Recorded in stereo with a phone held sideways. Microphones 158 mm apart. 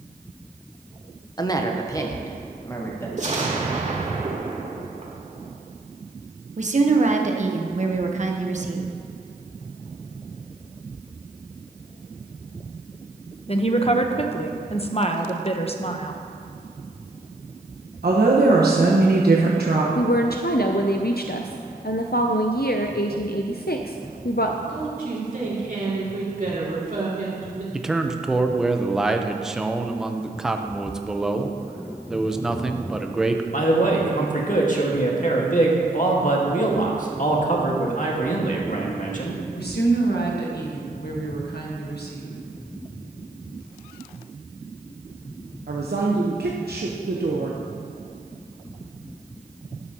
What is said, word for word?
A matter of opinion, murmured Betty. We soon arrived at Egan, where we were kindly received. Then he recovered quickly and smiled a bitter smile. Although there are so many different tribes... We were in China when they reached us, and the following year, eighteen eighty-six, we brought... Don't you think, Annie, we'd better refer him to... He turned toward where the light had shone among the cottonwoods below. There was nothing but a great... By the way, Humphrey Good showed me a pair of big, all-butt wheel locks, all covered with ivory inlay, Brian mentioned. We soon arrived at Egan, where we were kindly received. Arizandu kicked shut the door.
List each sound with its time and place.
1.4 s a woman speaking: 25° left (ahead or behind), 0.8 m; by 3.1 s 15° left (ahead or behind), 1.6 m
3.2 s an explosion: 45° right (ahead or behind), 1.5 m
6.6 s a woman speaking: 50° right (ahead or behind), 0.9 m
13.5 s a woman speaking: 40° left (ahead or behind), 0.9 m
18.0 s a woman speaking: 80° right, 1.2 m
19.9 s a woman speaking: 70° left (ahead or behind), 0.5 m
24.7 s a woman speaking: 60° right (ahead or behind), 4.5 m
27.7 s a man speaking: 5° right (ahead or behind), 0.7 m
33.5 s a man speaking: 55° left (ahead or behind), 1.6 m
39.5 s a woman speaking: 85° left, 1.5 m
45.7 s a woman speaking: 80° right, 0.9 m